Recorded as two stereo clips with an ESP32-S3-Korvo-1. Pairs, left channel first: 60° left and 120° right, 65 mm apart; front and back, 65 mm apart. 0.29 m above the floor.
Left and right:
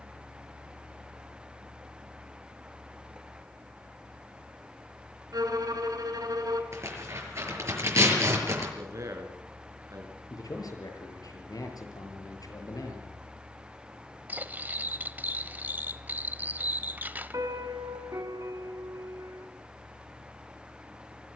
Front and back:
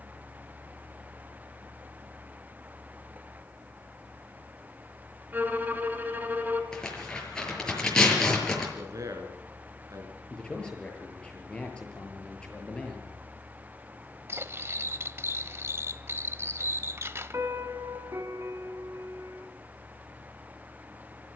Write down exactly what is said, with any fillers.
So there, I, the choice of recreation, the acts of finding nature on demand.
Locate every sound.
5.3 s a violin: 120° right, 2 m
6.7 s tearing paper: 80° right, 6 m
8.8 s a man speaking: 155° right, 4.5 m
10.3 s a man speaking: 75° left, 6 m
14.3 s cutlery clinking: 165° right, 0.7 m
17.3 s a piano: 140° right, 1.8 m